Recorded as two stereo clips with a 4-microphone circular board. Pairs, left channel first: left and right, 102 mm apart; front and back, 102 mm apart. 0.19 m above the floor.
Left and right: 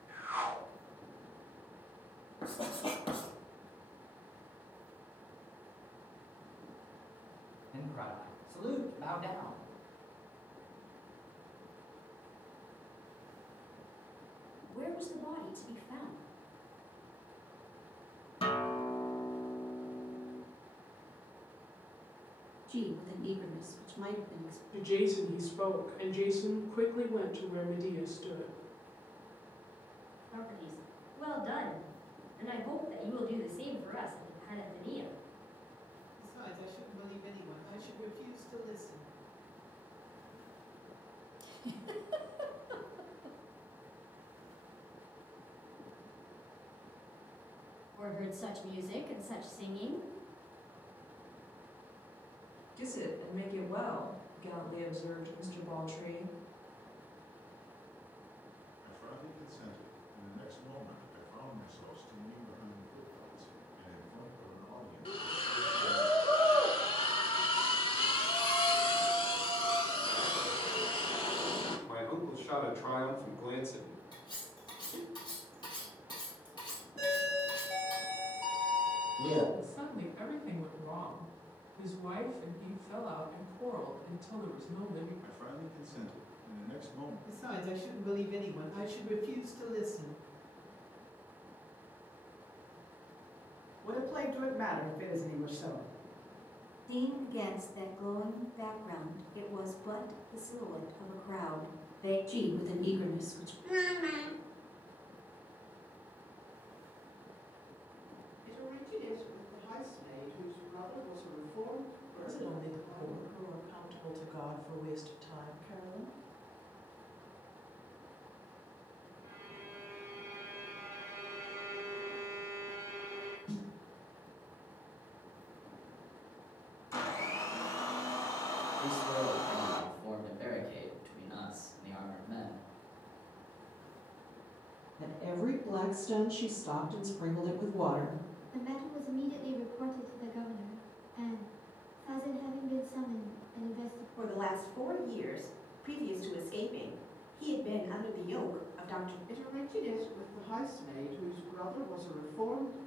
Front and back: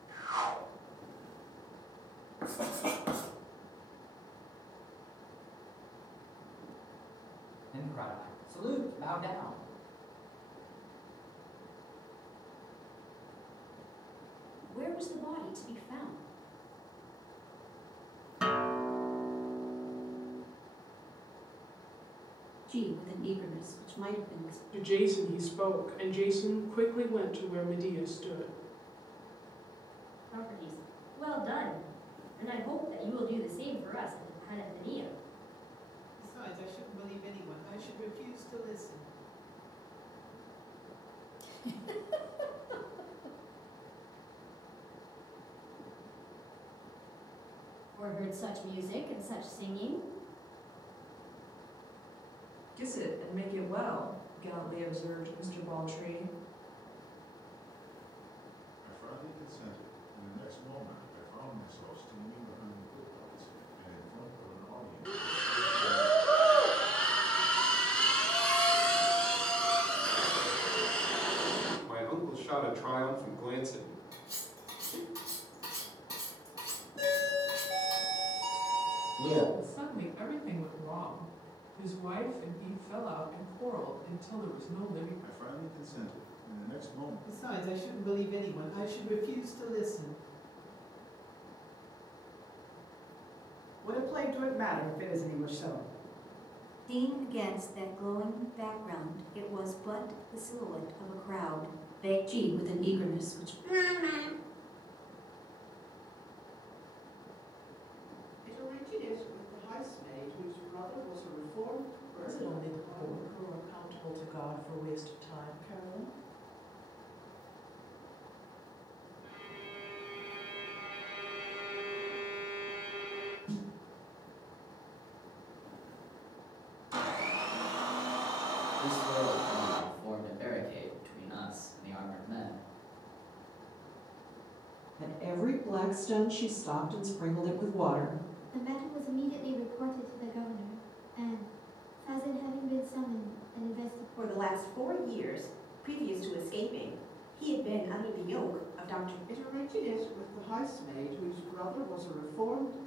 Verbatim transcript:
In the right eye. Salute, bow down. Where was the body to be found? G, with an eagerness which might have been expected. To Jason he spoke, and Jason quickly went to where Medea stood. Harmonies, well done, and I hope that you will do the same for us at Panathenea. Besides, I shouldn't believe anyone. I should refuse to listen. Or heard such music and such singing. Kiss it and make it well, gallantly observed Mister Balltree. I finally consented. In the next moment, I found myself standing behind the footlights and in front of an audience. My uncle shot a triumphant glance at me. Yeah. Suddenly, everything went wrong. His wife and he fell out and quarreled until there was no living. I finally consented. In the next moment. Besides, I shouldn't believe anyone. I should refuse to listen. What a plague do it matter if it is an English song? Seen against that glowing background, it was but the silhouette of a crowd. Begged G with an eagerness which. It originated with the housemaid whose brother was a reformed. Is it only the poor who are accountable to God for waste of time, Carolyn? This road formed a barricade between us and the armored men. At every black stone she stopped and sprinkled it with water. The matter was immediately reported to the governor, and Fazin having been summoned and investigated. For the last four years, previous to escaping, he had been under the yoke of Doctor It originated with the housemaid whose brother was a reformed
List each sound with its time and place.
0.1 s a whoosh: 155° right, 0.5 m
2.4 s writing: 110° left, 1.6 m
7.7 s a man speaking: 20° left, 1.1 m
14.7 s a woman speaking: 65° left, 1.0 m
18.4 s a guitar: 100° left, 0.6 m
22.7 s a woman speaking: 120° right, 1.7 m
24.7 s a woman speaking: 80° left, 1.4 m
30.3 s a man speaking: 170° left, 1.9 m
36.2 s a man speaking: 100° left, 1.5 m
41.4 s a giggle: 45° right, 0.6 m
48.0 s a woman speaking: 175° right, 1.2 m
52.8 s a woman speaking: 130° left, 1.4 m
58.8 s a man speaking: 170° left, 2.0 m
65.0 s a splash: 80° left, 0.5 m
71.9 s a man speaking: 100° left, 1.2 m
74.1 s cutlery clinking: 130° left, 1.7 m
77.0 s a doorbell: 170° left, 1.8 m
79.5 s a woman speaking: 130° left, 1.9 m
85.2 s a man speaking: 165° right, 1.3 m
87.3 s a man speaking: 15° right, 1.4 m
93.8 s a man speaking: 145° left, 1.6 m
96.9 s a woman speaking: 85° left, 1.1 m
102.3 s a woman speaking: 85° left, 1.3 m
103.6 s a child speaking: 150° right, 0.6 m
108.5 s a woman speaking: 100° left, 1.5 m
112.2 s a woman speaking: 15° left, 1.3 m
119.2 s a violin: 150° right, 0.9 m
123.5 s a snare drum: 115° left, 1.1 m
126.9 s a blender: 140° left, 0.7 m
128.8 s a man speaking: 140° left, 1.7 m
135.0 s a woman speaking: 85° left, 1.4 m
138.5 s a woman speaking: 150° right, 1.3 m
144.2 s a woman speaking: 50° left, 1.0 m
149.3 s a woman speaking: 150° left, 1.4 m